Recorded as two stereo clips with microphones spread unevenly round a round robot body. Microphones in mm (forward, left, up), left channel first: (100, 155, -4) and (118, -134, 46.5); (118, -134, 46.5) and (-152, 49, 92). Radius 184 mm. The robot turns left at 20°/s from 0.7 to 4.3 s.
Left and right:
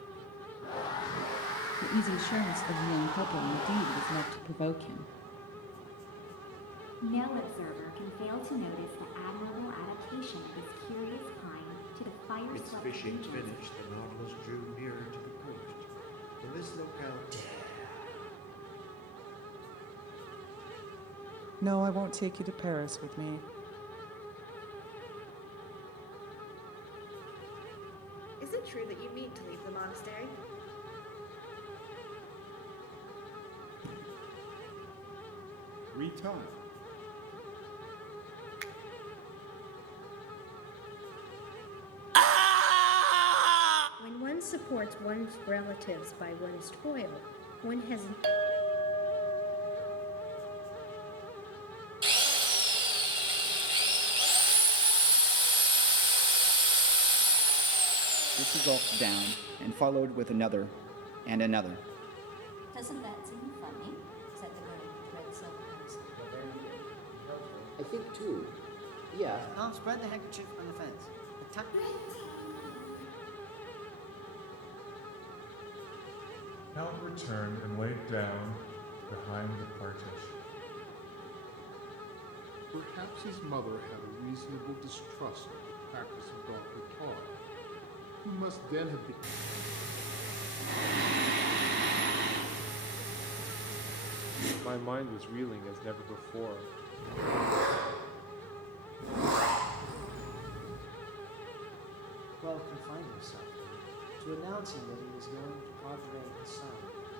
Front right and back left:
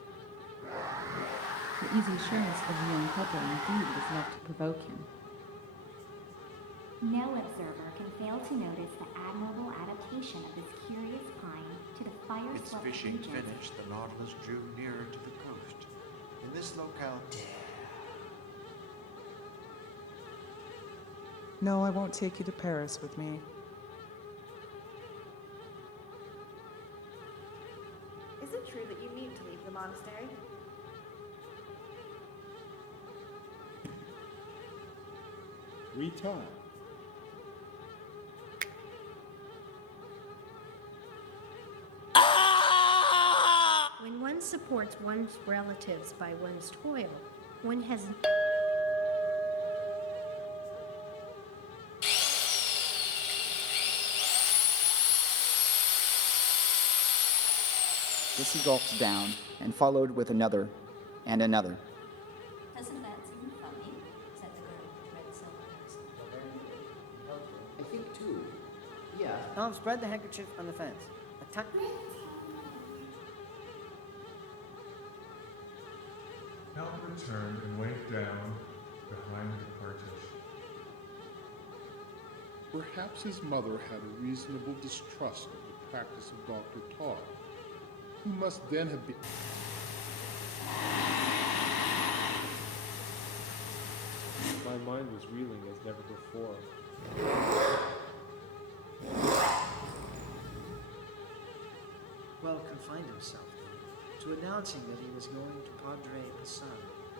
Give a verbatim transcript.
The easy assurance of the young couple indeed was enough to provoke him. No observer can fail to notice the admirable adaptation of this curious pine to the fire-swept regions. Its fishing finished, the Nautilus drew nearer to the coast. In this locale... No, I won't take you to Paris with me. Is it true that you need to leave the monastery? Retire. When one supports one's relatives by one's toil, one has... This is gulped down, and followed with another, and another. Doesn't that seem funny? Said the girl with red silk. I think too. Yeah. Tom, spread the handkerchief on the fence. A tuck. Count returned and waved down behind the partition. Perhaps his mother had a reasonable distrust of the practice of Doctor Todd, who must then have been... My mind was reeling as never before. Well, confined himself to announcing that he was going to Padre Hassan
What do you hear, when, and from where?
1.8 s a woman speaking: 105° left, 1.1 m; by 5.1 s 55° left, 1.1 m
7.0 s a woman speaking: 115° left, 1.5 m
12.5 s a man speaking: 150° left, 1.6 m
17.3 s whispering: 50° right, 4 m
21.6 s a woman speaking: 10° right, 0.6 m
28.4 s a woman speaking: 45° left, 2.5 m
33.8 s a thud: 130° right, 4.5 m
35.9 s a man speaking: 90° right, 1.2 m
38.6 s a finger snap: 145° right, 0.6 m
42.1 s a scream: 85° right, 0.6 m
44.0 s a woman speaking: 125° left, 0.9 m
48.2 s a clink: 125° right, 1.1 m
52.0 s a drill: 10° right, 3 m
58.4 s a man speaking: 135° right, 0.6 m
62.7 s a woman speaking: 10° right, 4.5 m
66.2 s a man speaking: 35° right, 2.5 m
67.8 s a man speaking: 10° right, 2 m
69.6 s a man speaking: 125° right, 1.3 m
71.7 s a child speaking: 115° left, 4.5 m
76.8 s a man speaking: 25° left, 3 m
82.7 s a man speaking: 150° right, 1.1 m
89.2 s breathing: 35° right, 5 m
94.6 s a man speaking: 15° left, 1.0 m
97.0 s a zipper: 145° right, 6 m
102.4 s a man speaking: 170° right, 1.6 m